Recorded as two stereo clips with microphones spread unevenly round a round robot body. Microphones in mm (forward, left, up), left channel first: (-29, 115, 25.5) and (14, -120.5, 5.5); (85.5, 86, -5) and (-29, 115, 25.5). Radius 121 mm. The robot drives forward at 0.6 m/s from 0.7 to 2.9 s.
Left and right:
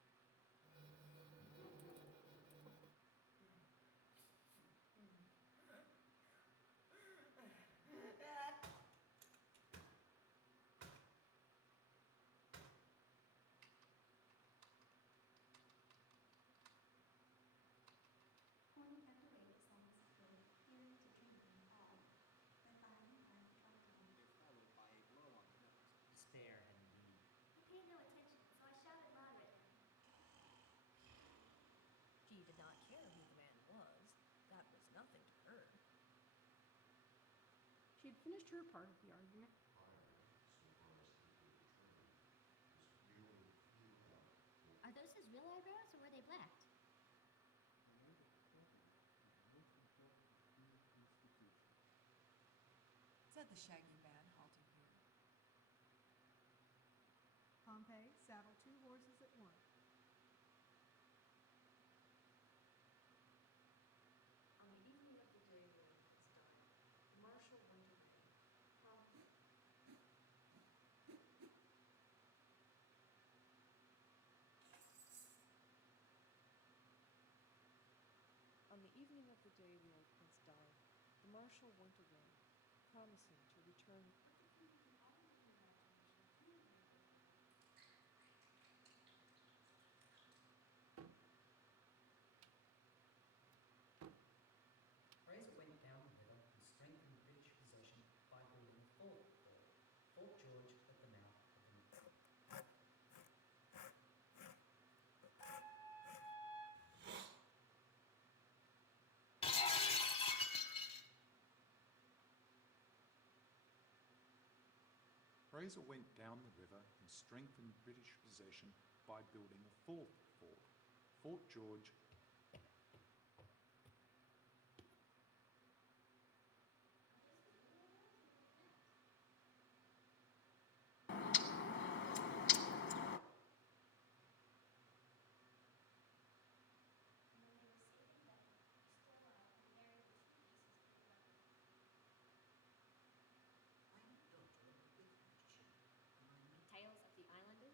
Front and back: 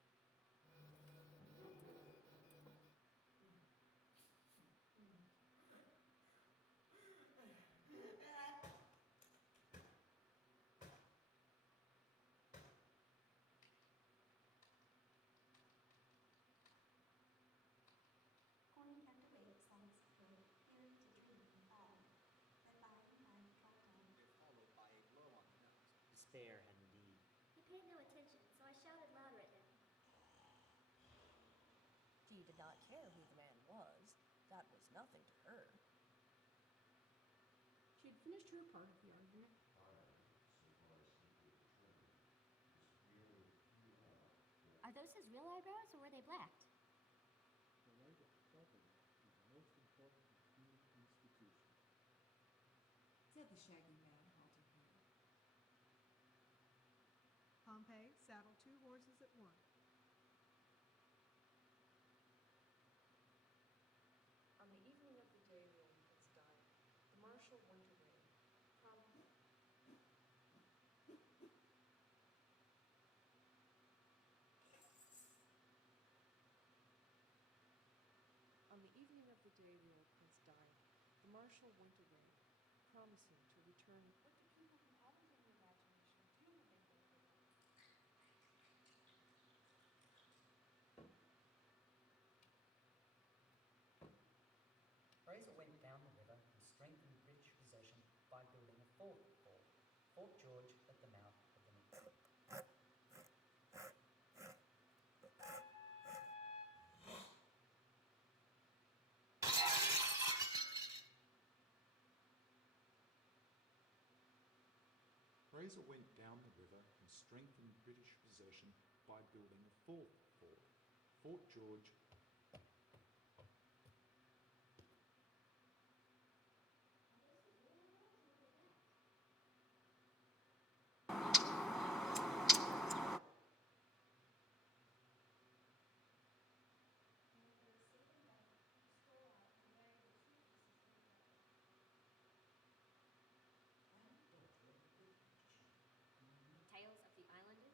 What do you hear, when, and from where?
1.4 s laughter: 165° left, 6.5 m
3.4 s crying: 165° right, 3 m
8.6 s a door slam: 120° right, 2.5 m
13.6 s typing on a keyboard: 95° right, 2.5 m
18.7 s a woman speaking: 155° left, 6 m
24.2 s a man speaking: 160° left, 1.6 m
26.1 s a man speaking: 100° left, 2.5 m
27.6 s a woman speaking: 110° left, 3.5 m
30.0 s snoring: 75° right, 6 m
32.3 s a woman speaking: 95° left, 0.8 m
38.0 s a woman speaking: 170° right, 0.8 m
39.6 s a man speaking: 110° right, 8.5 m
44.8 s a woman speaking: 80° left, 0.8 m
47.9 s a man speaking: 100° left, 2.0 m
53.3 s a woman speaking: 70° right, 1.3 m
57.7 s a woman speaking: 20° left, 0.8 m
64.6 s a woman speaking: 135° left, 3 m
69.1 s a whoosh: 60° right, 1.8 m
74.6 s keys jangling: 125° right, 3 m
78.7 s a woman speaking: 165° left, 0.6 m
84.2 s a woman speaking: 130° left, 2.5 m
87.5 s chewing: 130° right, 10 m
91.0 s a cupboard door: 90° right, 0.7 m
95.3 s a man speaking: 145° left, 5.5 m
101.9 s sawing: 95° left, 0.6 m
105.4 s a trumpet: 165° right, 5 m
106.8 s a hiss: 100° right, 1.2 m
109.4 s breaking glass: 150° left, 1.0 m
115.5 s a man speaking: 170° right, 0.7 m
122.1 s footsteps: 120° left, 1.3 m; by 125.0 s 140° right, 1.5 m
127.1 s a woman speaking: 75° right, 7.5 m
131.1 s a bird: 65° left, 0.6 m
137.3 s a woman speaking: 95° right, 5 m
143.9 s a man speaking: 100° right, 3 m
146.7 s a woman speaking: 165° left, 1.3 m